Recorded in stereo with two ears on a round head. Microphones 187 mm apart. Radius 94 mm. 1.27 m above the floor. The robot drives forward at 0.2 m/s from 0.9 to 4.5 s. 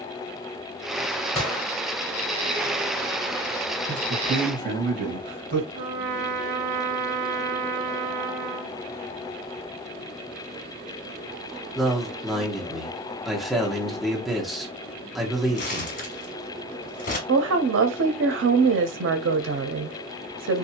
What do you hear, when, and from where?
1.4 s a gunshot: 5° left (ahead or behind), 1.5 m
3.9 s a man speaking: 45° right (ahead or behind), 1.1 m; by 5.6 s 40° right (ahead or behind), 1.2 m
5.7 s a trumpet: 35° right (ahead or behind), 1.3 m
11.8 s a man speaking: centre (ahead or behind), 0.9 m
15.6 s crumpling: 40° left (ahead or behind), 1.1 m
17.3 s a woman speaking: 65° right (ahead or behind), 0.6 m